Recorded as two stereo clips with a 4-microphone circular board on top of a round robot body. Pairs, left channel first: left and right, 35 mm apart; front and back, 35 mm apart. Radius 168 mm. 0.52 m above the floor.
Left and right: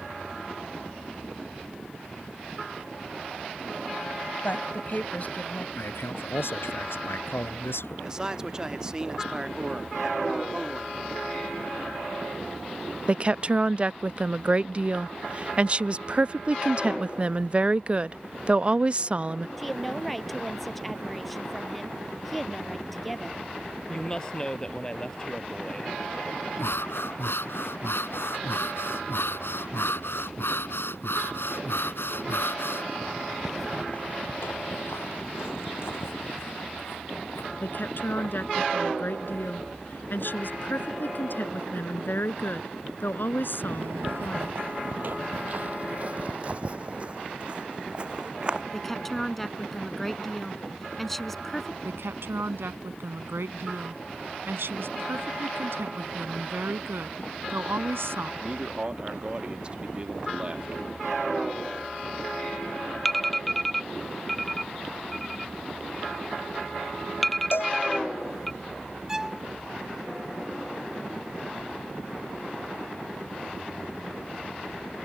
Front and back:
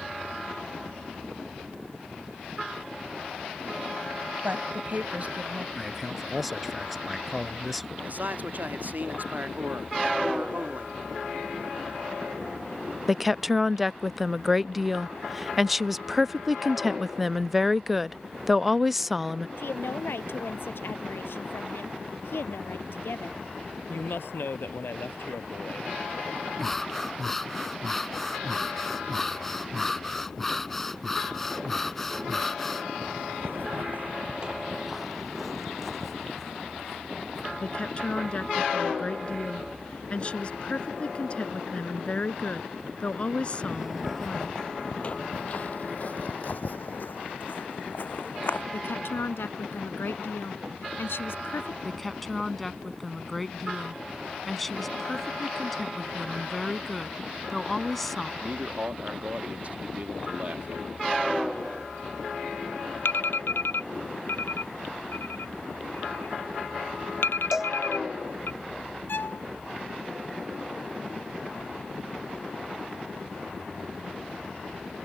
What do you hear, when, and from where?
4.4 s a woman speaking: 135° left
5.8 s a man speaking: 95° left
8.1 s a man speaking: 160° right
13.1 s a woman speaking: 95° right
19.6 s a woman speaking: straight ahead
23.9 s a woman speaking: 20° left
26.6 s breathing: 85° left
33.0 s footsteps: 150° right; by 37.5 s 80° left
37.6 s a woman speaking: 60° left
43.6 s footsteps: 105° right; by 48.6 s 30° right
48.7 s a woman speaking: 5° left
51.9 s a woman speaking: 85° right
58.4 s a man speaking: 145° right
63.0 s an alarm: 5° left
67.5 s a cowbell: 105° left
69.1 s a violin: 15° right